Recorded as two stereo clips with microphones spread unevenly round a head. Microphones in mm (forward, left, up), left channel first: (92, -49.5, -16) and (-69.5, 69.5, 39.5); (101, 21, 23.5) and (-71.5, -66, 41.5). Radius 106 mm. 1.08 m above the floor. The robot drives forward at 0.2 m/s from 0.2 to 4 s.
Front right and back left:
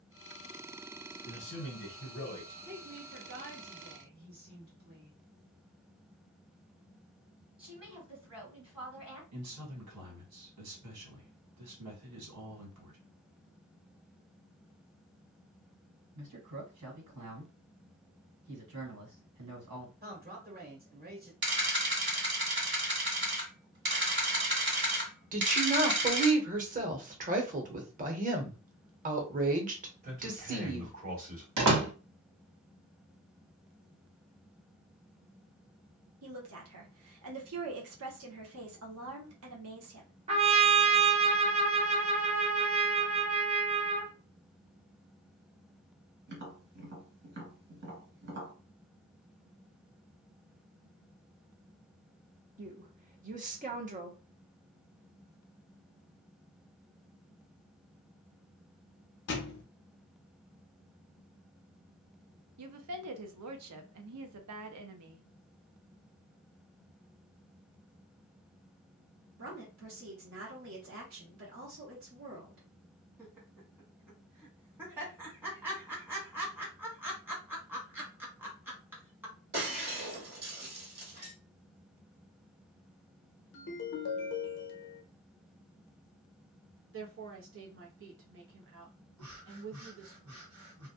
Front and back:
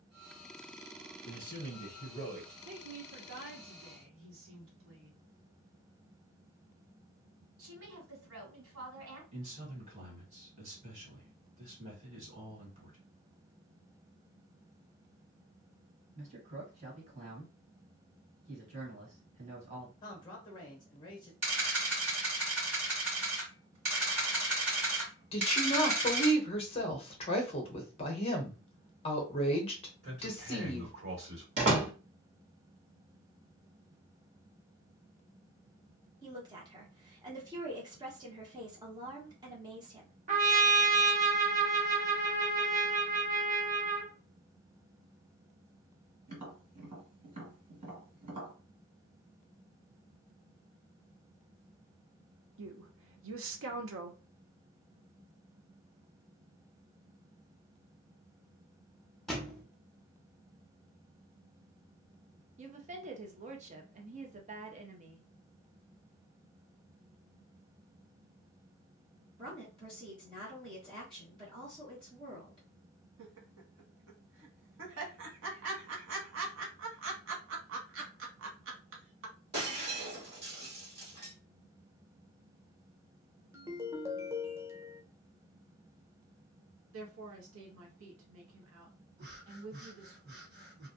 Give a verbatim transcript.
been assuming the heroic. Take me for guide today, he seemed to plead. She may have the throat in Father Anne. In southern climates, especially, this method is all important. Mister Crook, Shelby Clown. He's a journalist and knows all. Tom, drop the reins and raise it. Did she not believe herself trifled with by him, outraged, Bent deceived? Across his... He looked at her, and the fury expressed in her face alarmed and amazed him. You, you scoundrel. You've offended his lordship, and he is a bad enemy. From it proceeds not only its action, but also its world. Therefore I stayed my feet to make him out, and with me this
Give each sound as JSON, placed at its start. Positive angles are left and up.
{"t": 1.2, "sound": "a man speaking", "azimuth_deg": -25, "distance_m": 1.1}
{"t": 2.6, "sound": "a woman speaking", "azimuth_deg": -165, "distance_m": 0.8}
{"t": 7.6, "sound": "a woman speaking", "azimuth_deg": -150, "distance_m": 1.4}
{"t": 9.3, "sound": "a man speaking", "azimuth_deg": 150, "distance_m": 1.6}
{"t": 16.1, "sound": "a man speaking", "azimuth_deg": 150, "distance_m": 1.6}
{"t": 20.0, "sound": "a man speaking", "azimuth_deg": 95, "distance_m": 0.9}
{"t": 21.4, "sound": "a camera shutter", "azimuth_deg": 150, "distance_m": 1.8}
{"t": 25.3, "sound": "a woman speaking", "azimuth_deg": 85, "distance_m": 0.8}
{"t": 30.0, "sound": "a man speaking", "azimuth_deg": -165, "distance_m": 1.4}
{"t": 31.6, "sound": "a door slam", "azimuth_deg": 145, "distance_m": 1.1}
{"t": 36.2, "sound": "a woman speaking", "azimuth_deg": 135, "distance_m": 0.9}
{"t": 40.3, "sound": "a trumpet", "azimuth_deg": 170, "distance_m": 0.7}
{"t": 46.3, "sound": "tapping", "azimuth_deg": 150, "distance_m": 1.8}
{"t": 52.6, "sound": "a woman speaking", "azimuth_deg": -155, "distance_m": 0.7}
{"t": 59.3, "sound": "a thud", "azimuth_deg": -70, "distance_m": 0.5}
{"t": 62.6, "sound": "a woman speaking", "azimuth_deg": 150, "distance_m": 0.6}
{"t": 69.4, "sound": "a woman speaking", "azimuth_deg": 140, "distance_m": 1.0}
{"t": 73.2, "sound": "laughter", "azimuth_deg": -135, "distance_m": 1.1}
{"t": 79.5, "sound": "breaking glass", "azimuth_deg": 150, "distance_m": 1.8}
{"t": 83.5, "sound": "a ringtone", "azimuth_deg": -75, "distance_m": 0.6}
{"t": 86.9, "sound": "a woman speaking", "azimuth_deg": 180, "distance_m": 0.9}
{"t": 89.2, "sound": "breathing", "azimuth_deg": 160, "distance_m": 1.5}